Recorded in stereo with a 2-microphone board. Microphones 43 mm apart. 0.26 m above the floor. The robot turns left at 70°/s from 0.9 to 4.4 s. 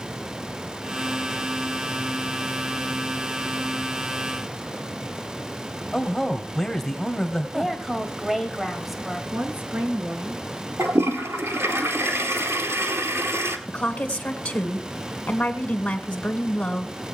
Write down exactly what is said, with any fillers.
Oh ho, where is the owner of the hut? They are called gray grouse for one spring morning. The clock had struck two, and my reading lamp was burning low.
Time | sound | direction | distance
5.9 | a man speaking | 10° left (ahead or behind) | 1.5 m
7.5 | a woman speaking | 5° right (ahead or behind) | 1.6 m
9.3 | a woman speaking | 35° right (ahead or behind) | 2.5 m
10.8 | a toilet flushing | 85° right | 1.4 m
13.7 | a woman speaking | 40° left (ahead or behind) | 1.2 m